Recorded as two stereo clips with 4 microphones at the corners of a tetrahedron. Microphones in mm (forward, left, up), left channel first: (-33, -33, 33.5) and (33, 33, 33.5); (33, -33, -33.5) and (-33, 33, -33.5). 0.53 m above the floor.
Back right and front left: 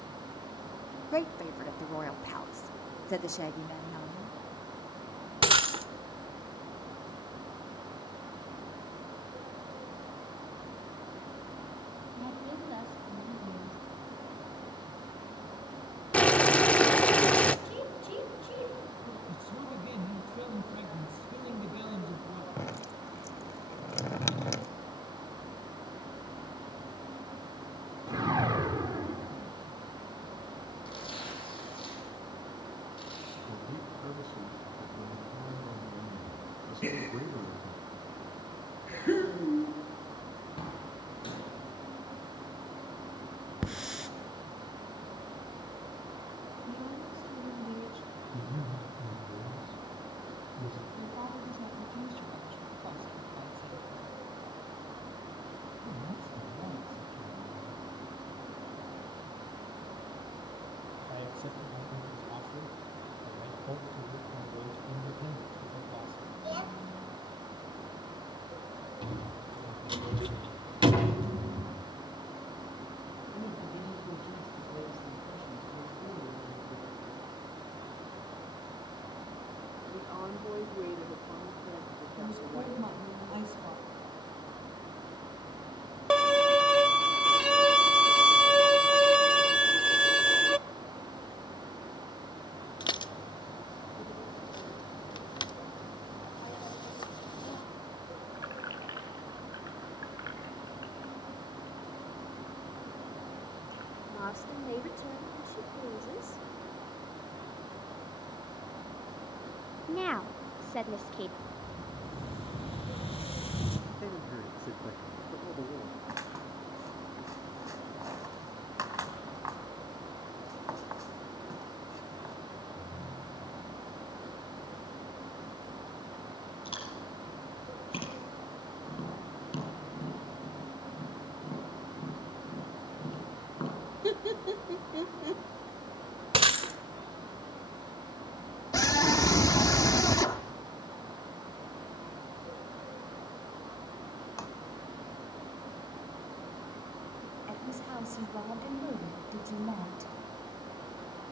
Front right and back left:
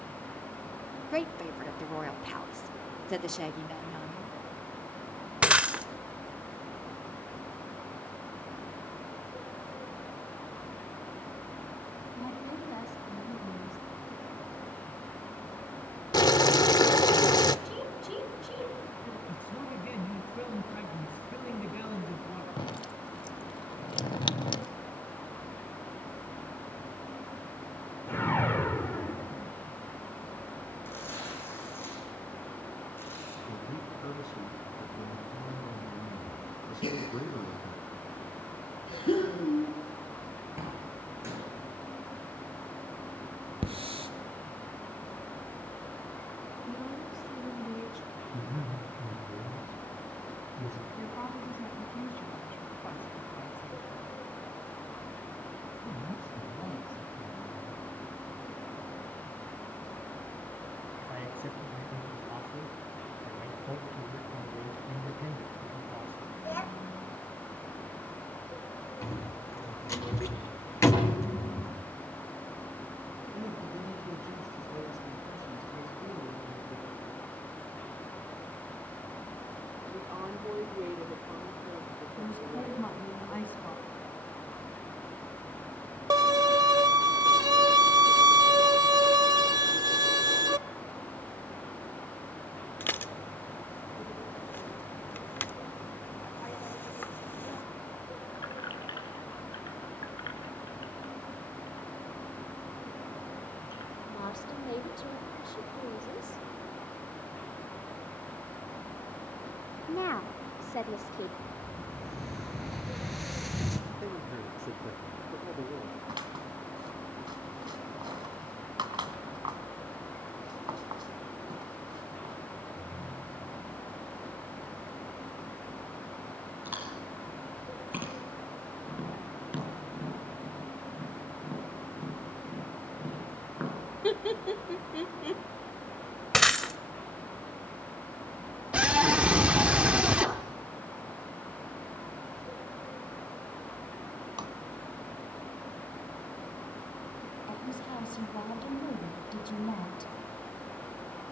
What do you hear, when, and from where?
1.1 s a woman speaking: 125° right, 0.9 m
5.4 s breaking glass: 60° left, 1.0 m
12.2 s a woman speaking: 10° left, 4.5 m
16.1 s boiling: 65° right, 1.2 m
17.6 s a woman speaking: 135° right, 4.5 m
19.3 s a man speaking: 30° left, 8 m
22.6 s dripping: 75° right, 0.8 m
28.1 s a whoosh: 15° left, 1.7 m
30.9 s tearing paper: 110° right, 8.5 m
33.5 s a man speaking: 5° left, 5 m
36.8 s a gasp: 65° right, 4.5 m
40.6 s a door slam: 165° right, 8 m
43.6 s a hiss: 130° left, 2.5 m
46.7 s a woman speaking: 40° left, 6 m
48.3 s a man speaking: 80° left, 4.5 m
51.0 s a woman speaking: 25° left, 4.5 m
55.8 s a man speaking: 35° left, 3.5 m
61.0 s a man speaking: 65° left, 4.5 m
66.4 s a child speaking: 20° left, 3 m
69.0 s a door slam: 15° left, 6.5 m
73.3 s a man speaking: 170° right, 5 m
79.9 s a woman speaking: 90° left, 1.1 m
82.2 s a woman speaking: 30° left, 4.5 m
86.1 s a violin: 125° left, 0.5 m
92.8 s dishes clattering: 110° right, 0.6 m
98.3 s keys jangling: 5° right, 4 m
104.1 s a woman speaking: 75° right, 1.5 m
109.9 s a woman speaking: 60° right, 0.8 m
111.4 s an explosion: 135° right, 3.5 m
114.0 s a man speaking: 175° left, 0.9 m
116.1 s scissors: 100° left, 2.5 m
122.7 s a ringtone: 120° right, 7 m
126.7 s chewing: 155° right, 4.5 m
128.9 s tapping: 150° right, 7.5 m
134.0 s laughter: 25° left, 1.2 m
136.3 s breaking glass: 40° left, 1.3 m
138.7 s a scream: 155° right, 1.1 m
144.4 s tapping: 170° left, 2 m
147.5 s a woman speaking: 15° right, 3.5 m